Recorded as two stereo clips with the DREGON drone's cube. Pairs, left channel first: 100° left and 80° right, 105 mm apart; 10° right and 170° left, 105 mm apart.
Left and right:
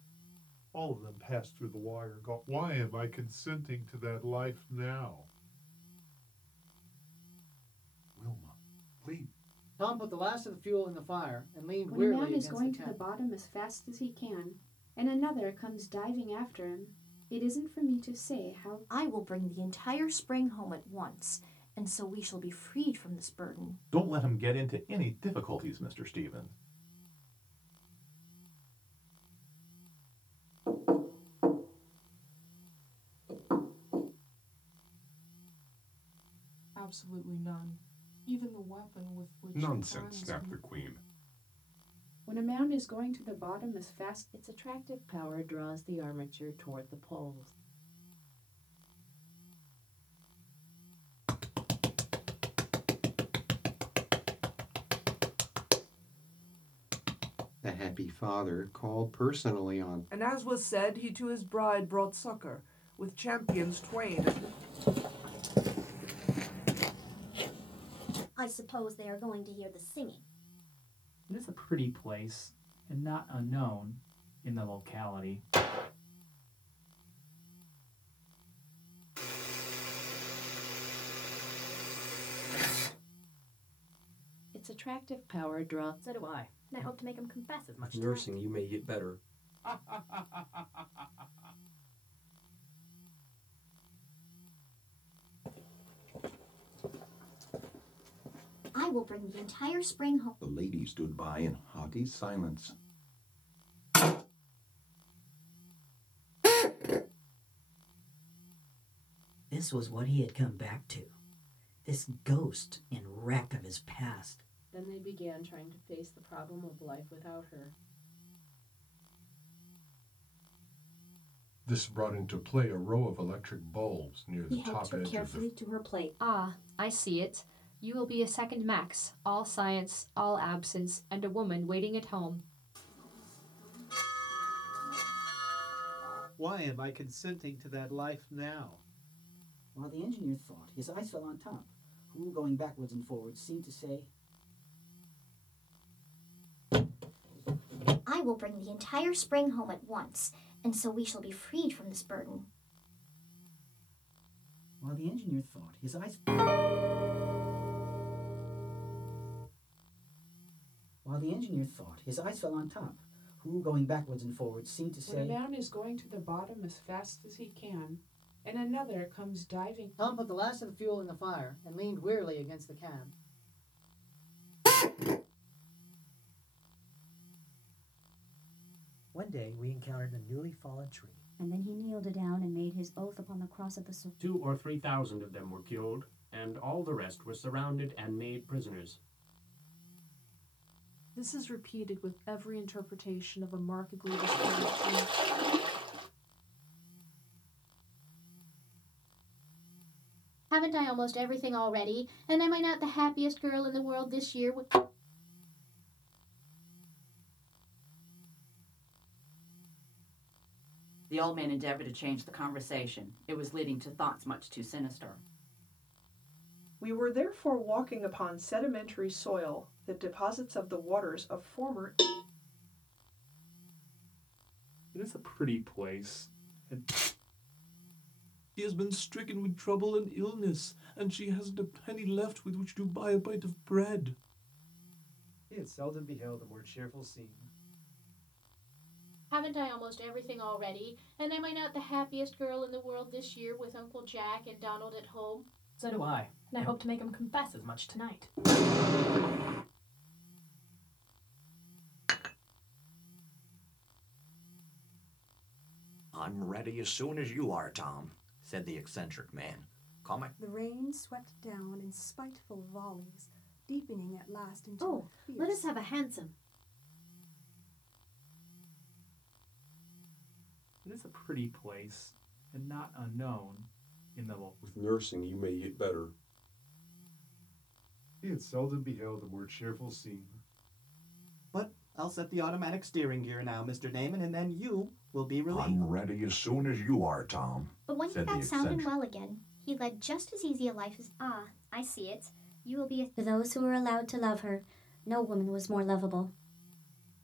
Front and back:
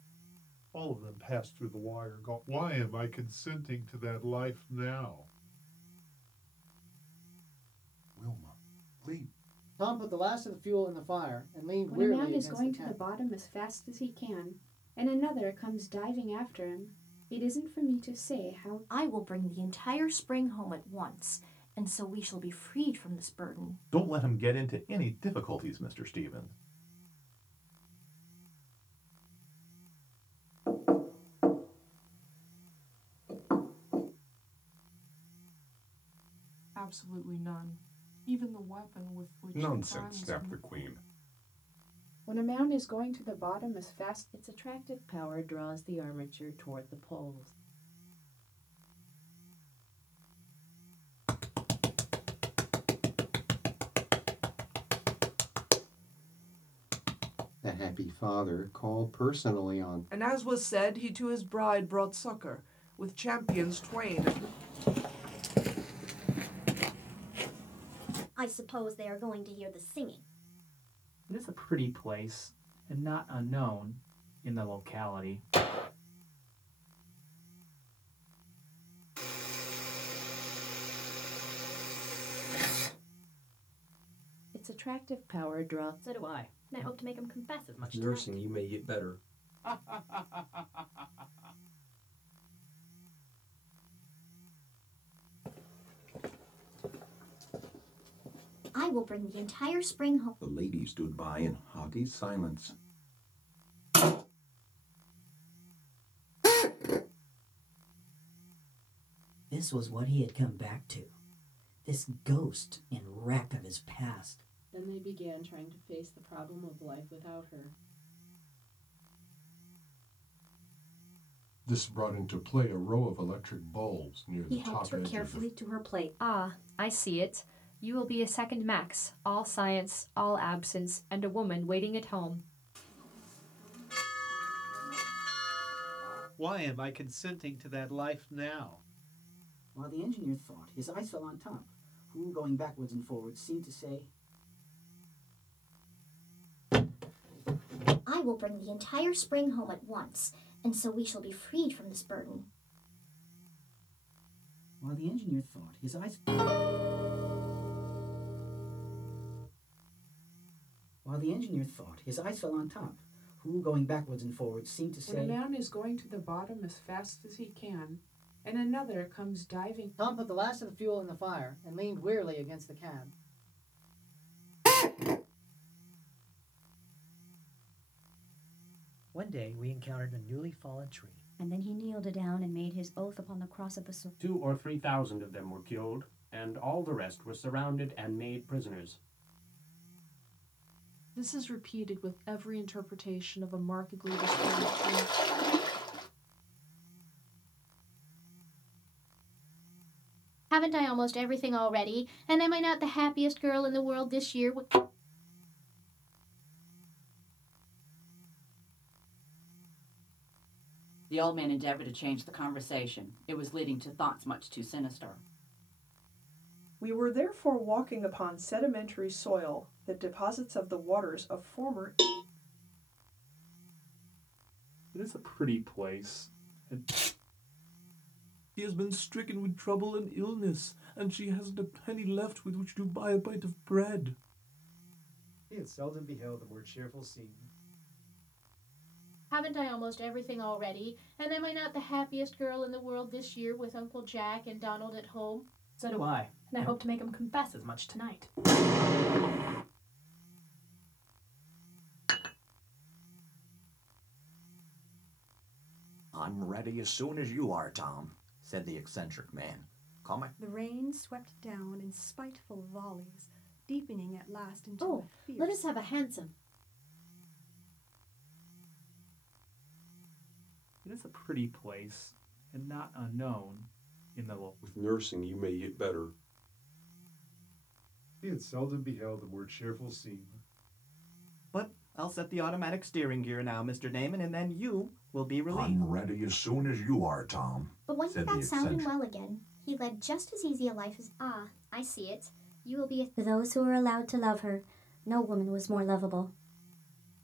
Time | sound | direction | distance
0.7 | a man speaking | 135° left | 1.0 m
2.5 | a man speaking | 55° right | 0.9 m
8.2 | a man speaking | 155° right | 0.8 m
9.8 | a man speaking | 150° right | 0.9 m
11.9 | a woman speaking | 50° left | 0.9 m
18.9 | a woman speaking | 50° left | 0.8 m
23.9 | a man speaking | 50° right | 0.7 m
30.7 | knocking | 75° right | 1.0 m
36.8 | a woman speaking | 90° left | 1.7 m
39.5 | a man speaking | 40° left | 1.0 m
42.3 | a woman speaking | 35° right | 1.4 m
44.3 | a woman speaking | 55° right | 0.7 m
51.3 | a clap | 30° right | 0.6 m
57.6 | a man speaking | 15° left | 1.0 m
60.1 | a woman speaking | 65° left | 0.7 m
63.5 | footsteps | 85° right | 1.7 m
68.4 | a woman speaking | 90° left | 1.1 m
71.3 | a man speaking | 130° left | 1.6 m
75.5 | a gunshot | 25° right | 1.2 m
79.2 | a buzzer | 45° left | 1.3 m
84.5 | a woman speaking | straight behind | 0.6 m
86.0 | a woman speaking | 55° left | 0.7 m
87.8 | a man speaking | 10° right | 1.8 m
89.6 | laughter | 130° right | 1.4 m
95.5 | footsteps | 95° left | 1.6 m
98.7 | a woman speaking | 80° left | 1.8 m
100.4 | a man speaking | 40° left | 0.8 m
103.9 | a door slam | straight behind | 1.7 m
106.4 | a drill | 15° right | 1.4 m
109.5 | a man speaking | 175° right | 1.8 m
114.7 | a woman speaking | 160° left | 1.0 m
121.7 | a man speaking | 5° right | 1.8 m
124.5 | a woman speaking | 95° left | 1.1 m
126.2 | a woman speaking | 75° right | 0.8 m
132.8 | a chime | 70° left | 0.9 m
136.4 | a man speaking | 105° right | 0.7 m
139.8 | a man speaking | 100° right | 1.5 m
146.7 | a thud | 110° right | 0.7 m
148.1 | a woman speaking | 5° left | 1.6 m
154.8 | a man speaking | 5° right | 1.9 m
156.3 | a piano | 5° right | 0.6 m
161.1 | a man speaking | 85° right | 1.8 m
165.1 | a woman speaking | 80° right | 1.7 m
170.0 | a man speaking | 125° left | 1.2 m
174.7 | a drill | 90° left | 2.0 m
179.1 | a man speaking | 95° left | 0.6 m
181.4 | a woman speaking | 95° right | 0.7 m
184.2 | a man speaking | 85° right | 1.9 m
191.2 | a woman speaking | 100° left | 0.9 m
194.1 | a splash | 55° right | 0.6 m
200.5 | a woman speaking | 100° right | 0.8 m
204.7 | a thud | 145° left | 0.9 m
211.1 | a woman speaking | 20° right | 1.2 m
216.8 | a woman speaking | 150° right | 1.2 m
222.0 | a cowbell | 135° left | 0.5 m
224.9 | a man speaking | straight behind | 1.3 m
226.9 | tape being pulled | straight behind | 1.4 m
228.6 | a man speaking | 175° right | 0.6 m
235.5 | a man speaking | 140° left | 1.6 m
239.3 | a woman speaking | 65° right | 1.5 m
245.8 | a woman speaking | 120° left | 1.5 m
248.4 | an explosion | 130° right | 1.0 m
252.1 | dishes clattering | 10° left | 0.7 m
256.1 | a man speaking | 165° right | 0.7 m
260.4 | a woman speaking | 95° left | 0.7 m
264.8 | a woman speaking | 20° right | 1.4 m
270.9 | a man speaking | 130° right | 0.8 m
274.6 | a man speaking | 90° left | 1.4 m
278.2 | a man speaking | 130° right | 1.5 m
281.5 | a man speaking | 75° right | 0.7 m
285.5 | a man speaking | 40° left | 1.6 m
287.9 | a woman speaking | 25° left | 0.8 m
291.2 | a woman speaking | 40° left | 0.9 m
293.2 | a woman speaking | straight behind | 0.8 m